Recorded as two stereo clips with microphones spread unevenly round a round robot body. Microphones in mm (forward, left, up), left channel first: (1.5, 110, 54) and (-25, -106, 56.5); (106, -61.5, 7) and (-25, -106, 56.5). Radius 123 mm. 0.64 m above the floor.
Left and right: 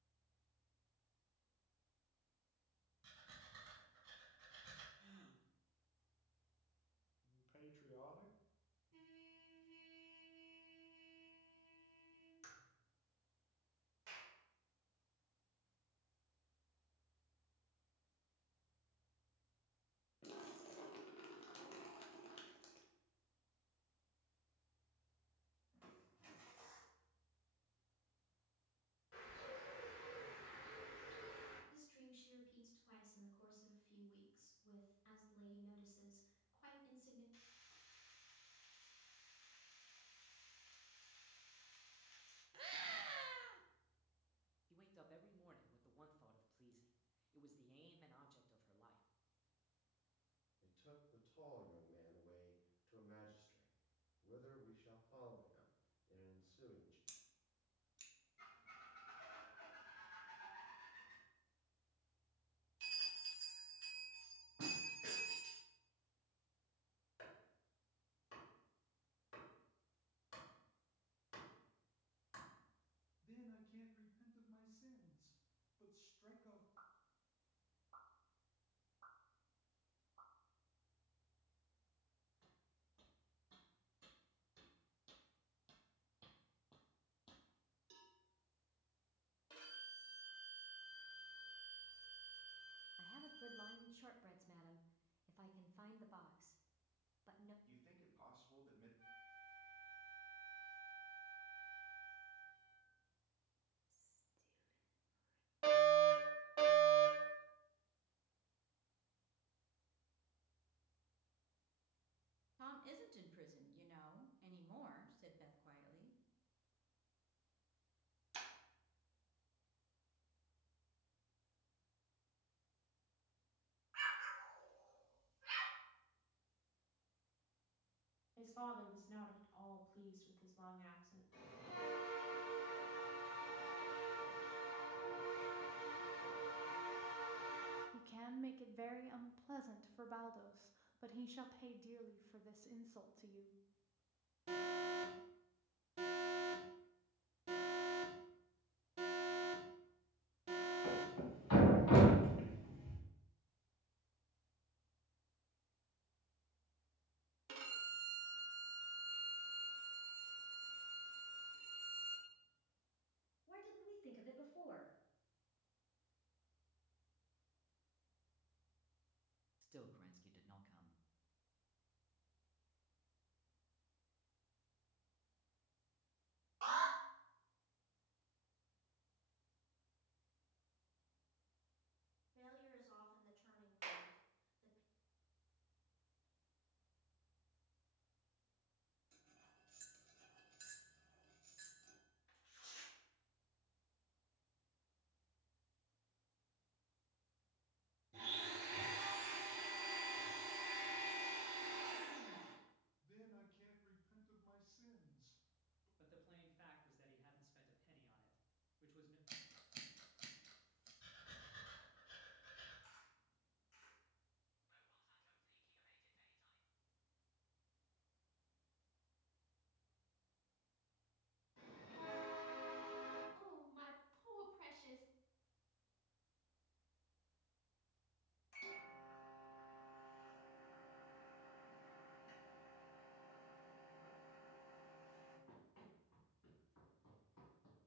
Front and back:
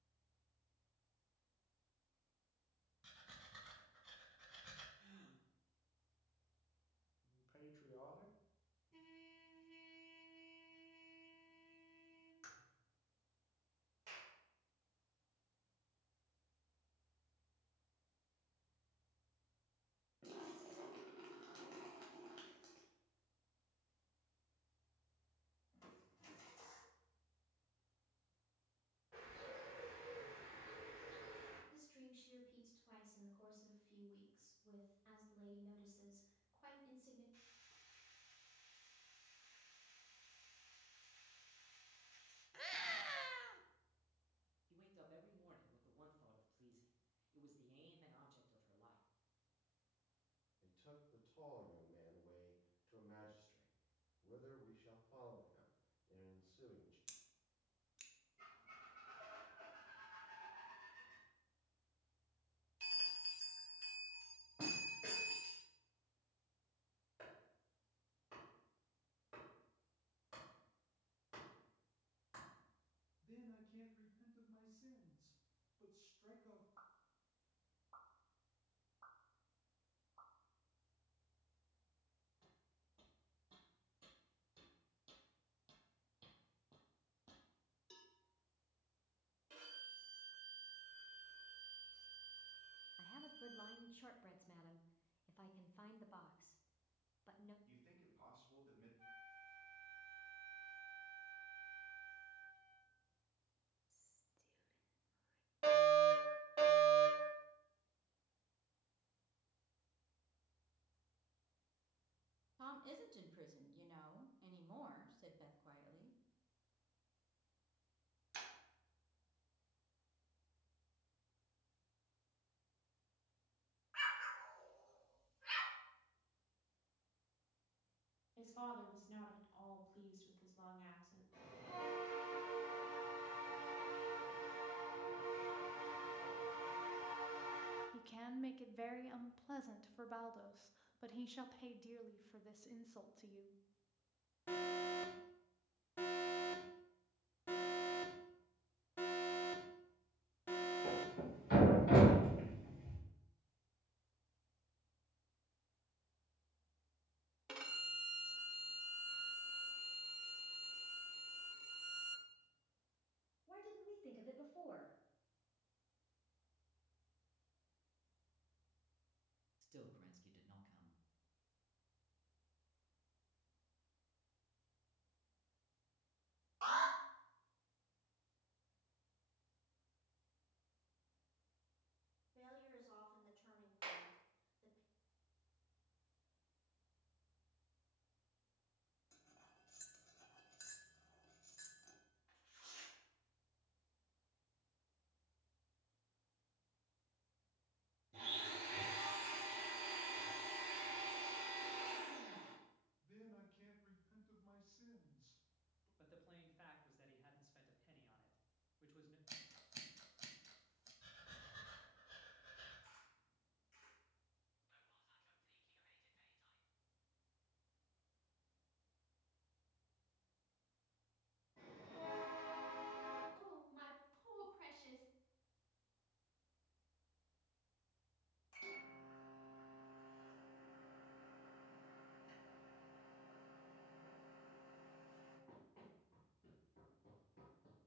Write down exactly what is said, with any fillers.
Patriotic? This dream she repeats twice in the course of a few weeks, with, as the lady notices, quite insignificant. He waked up every morning with the one thought of pleasing. It was the aim and object of her life. And took the tall young man away to a magistrate, whither we shall follow him in an ensuing chapter. Then I can't repent of my sins, but strike off. I have a good line of shortbreads, madam, if I can find the box. But no. You think it possible that mid... Tom isn't in prison, you know, anymore, said Beth quietly. His father was not at all pleased with his long absence. He can make it very unpleasant for Baldos, but he shall pay dearly for this insult to you. Why didn't we think of it before? Still, Kerensky did not come. Failure is often the turning point. The Then I can't repent of my sins. But the plain fact was that he hadn't spent a penny on it, which was no... Oh, my poor precious...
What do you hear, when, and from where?
3.0 s breathing: 85° right, 1.1 m
5.0 s a gasp: 160° right, 1.0 m
7.2 s a man speaking: 40° left, 0.9 m
8.9 s a trumpet: 75° right, 1.1 m
12.4 s a crack: 45° left, 1.3 m
14.1 s a clap: 125° right, 1.8 m
20.2 s a splash: 145° left, 0.6 m
25.7 s crushing: 15° right, 1.7 m
29.1 s a bird: 110° left, 1.7 m
31.7 s a woman speaking: 105° left, 2.5 m
37.3 s frying: 110° left, 1.2 m
42.5 s a scream: 40° right, 0.8 m
44.7 s a man speaking: 170° left, 0.6 m
50.6 s a man speaking: 60° left, 2 m
57.1 s scissors: 45° right, 0.8 m
58.4 s a squeak: 125° left, 1.2 m
62.8 s a bell: 80° right, 2.5 m
67.2 s chopping: 105° left, 2.5 m
73.2 s a man speaking: 130° left, 1.2 m
76.8 s a pop: 85° right, 1.4 m
82.4 s footsteps: 120° right, 2.5 m; by 87.5 s 140° left, 0.9 m
87.9 s a cowbell: 65° right, 0.9 m
89.5 s a violin: 150° left, 1.7 m
93.0 s a woman speaking: 25° right, 0.6 m
97.7 s a man speaking: 160° right, 1.3 m
99.0 s a flute: 120° right, 2.5 m
103.9 s whispering: 50° right, 0.9 m
105.6 s a fire alarm: 125° right, 1.7 m
112.6 s a woman speaking: 90° right, 0.7 m
118.3 s breaking glass: 160° right, 0.9 m
123.9 s an explosion: 75° right, 1.1 m
128.4 s a woman speaking: 5° left, 1.6 m
131.3 s a bell: 115° left, 1.9 m
137.9 s a woman speaking: 30° right, 0.5 m
144.5 s an alarm: 40° right, 0.8 m
150.8 s a thud: 65° left, 1.5 m
157.5 s a violin: 70° right, 0.8 m
163.5 s a woman speaking: 80° left, 1.9 m
169.6 s a man speaking: 175° right, 0.6 m
176.6 s an alarm: 145° right, 2.5 m
182.3 s a woman speaking: 105° right, 1.9 m
183.8 s a clap: 110° right, 0.8 m
189.1 s cutlery clinking: 45° right, 0.8 m
192.3 s tearing paper: 95° left, 1.4 m
198.1 s a blender: 150° right, 1.8 m
203.0 s a man speaking: 40° left, 1.3 m
206.0 s a man speaking: 65° right, 1.4 m
209.3 s scissors: 135° right, 0.6 m
211.0 s breathing: 100° left, 2.5 m
212.8 s a camera shutter: 60° left, 2 m
214.7 s whispering: 35° left, 0.7 m
221.6 s a bell: 100° left, 1.6 m
223.3 s a woman speaking: 155° right, 2.5 m
228.5 s a microwave: 55° left, 1.3 m
235.5 s running footsteps: 110° left, 2.5 m; by 237.8 s 65° left, 1.6 m